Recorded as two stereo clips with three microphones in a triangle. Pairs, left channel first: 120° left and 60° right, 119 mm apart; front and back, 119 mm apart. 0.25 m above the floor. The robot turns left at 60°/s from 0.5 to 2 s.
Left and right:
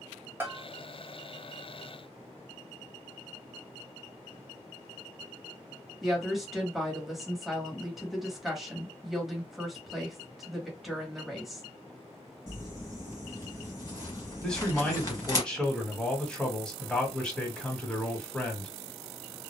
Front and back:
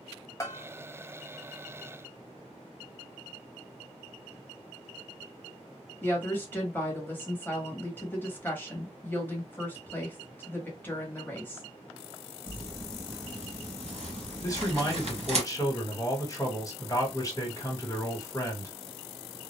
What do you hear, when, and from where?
0.4 s a bell: 10° right, 1.0 m; by 0.6 s 20° right, 1.0 m
6.0 s a woman speaking: 25° left, 1.0 m
12.5 s crumpling: 175° left, 1.8 m
14.4 s a man speaking: 40° left, 1.2 m